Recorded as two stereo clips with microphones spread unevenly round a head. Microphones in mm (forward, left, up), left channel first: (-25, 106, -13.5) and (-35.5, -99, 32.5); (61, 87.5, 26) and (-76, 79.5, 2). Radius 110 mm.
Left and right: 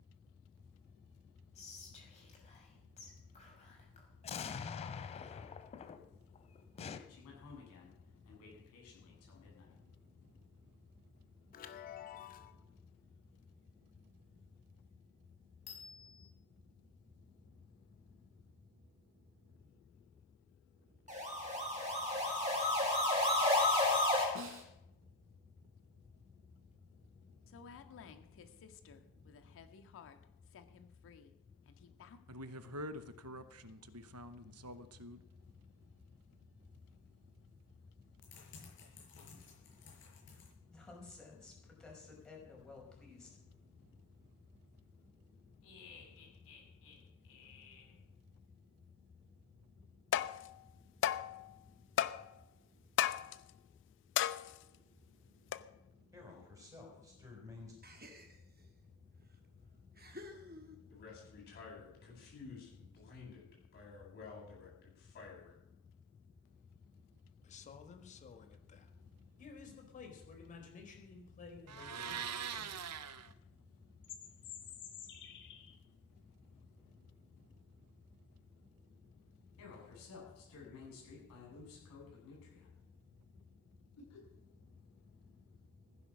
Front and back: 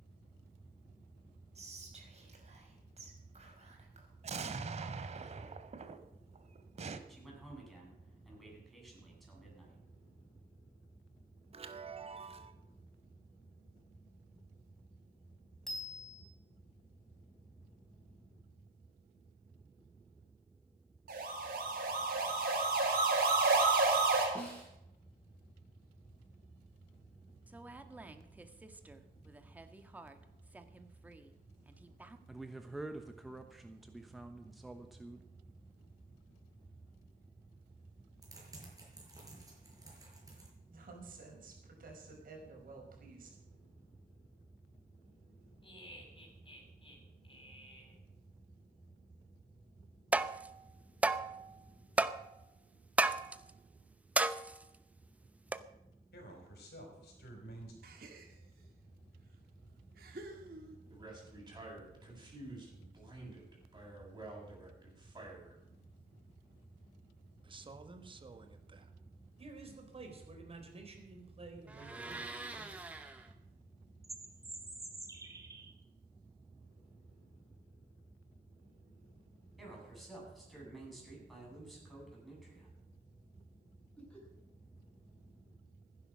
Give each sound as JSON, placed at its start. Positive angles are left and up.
{"t": 1.6, "sound": "whispering", "azimuth_deg": 145, "distance_m": 6.0}
{"t": 4.2, "sound": "an explosion", "azimuth_deg": 150, "distance_m": 1.2}
{"t": 7.1, "sound": "a man speaking", "azimuth_deg": 95, "distance_m": 7.5}
{"t": 11.5, "sound": "a chime", "azimuth_deg": 135, "distance_m": 1.3}
{"t": 15.7, "sound": "a bicycle bell", "azimuth_deg": 90, "distance_m": 5.0}
{"t": 21.1, "sound": "a siren", "azimuth_deg": -150, "distance_m": 4.0}
{"t": 24.4, "sound": "a snare drum", "azimuth_deg": -75, "distance_m": 2.0}
{"t": 27.5, "sound": "a woman speaking", "azimuth_deg": 105, "distance_m": 1.8}
{"t": 32.3, "sound": "a man speaking", "azimuth_deg": -90, "distance_m": 0.9}
{"t": 38.2, "sound": "typing on a keyboard", "azimuth_deg": 120, "distance_m": 6.5}
{"t": 40.7, "sound": "a woman speaking", "azimuth_deg": 175, "distance_m": 5.5}
{"t": 45.6, "sound": "laughter", "azimuth_deg": 55, "distance_m": 6.5}
{"t": 50.1, "sound": "tapping", "azimuth_deg": 105, "distance_m": 0.8}
{"t": 56.1, "sound": "a man speaking", "azimuth_deg": -15, "distance_m": 4.0}
{"t": 57.8, "sound": "a gasp", "azimuth_deg": -140, "distance_m": 1.7}
{"t": 60.9, "sound": "a man speaking", "azimuth_deg": 125, "distance_m": 9.0}
{"t": 67.4, "sound": "a man speaking", "azimuth_deg": 135, "distance_m": 2.0}
{"t": 69.4, "sound": "a man speaking", "azimuth_deg": 140, "distance_m": 4.0}
{"t": 71.7, "sound": "a blender", "azimuth_deg": -95, "distance_m": 0.7}
{"t": 74.0, "sound": "a bird", "azimuth_deg": 115, "distance_m": 3.0}
{"t": 79.6, "sound": "a man speaking", "azimuth_deg": 95, "distance_m": 8.5}
{"t": 84.0, "sound": "laughter", "azimuth_deg": 85, "distance_m": 8.0}